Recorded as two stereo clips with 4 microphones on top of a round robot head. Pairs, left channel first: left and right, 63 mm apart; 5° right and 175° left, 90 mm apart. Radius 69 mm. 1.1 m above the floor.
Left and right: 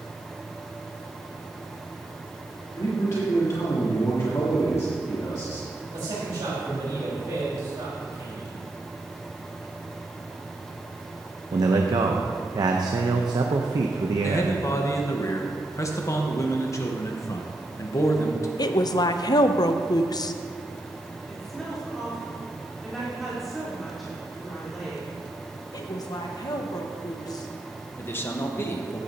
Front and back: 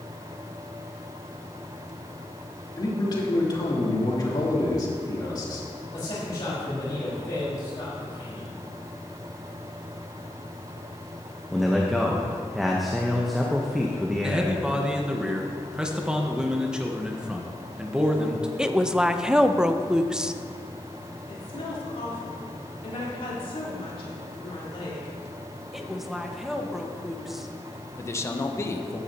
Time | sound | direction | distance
2.8 | a man speaking | 35° left | 3 m
5.9 | a man speaking | 60° right | 4 m
11.5 | a man speaking | 95° right | 0.8 m
14.2 | a man speaking | 100° left | 1.1 m
18.6 | a woman speaking | 95° left | 0.7 m
21.3 | a woman speaking | straight ahead | 4 m
25.7 | a woman speaking | 90° left | 1.3 m
28.0 | a man speaking | 45° left | 1.1 m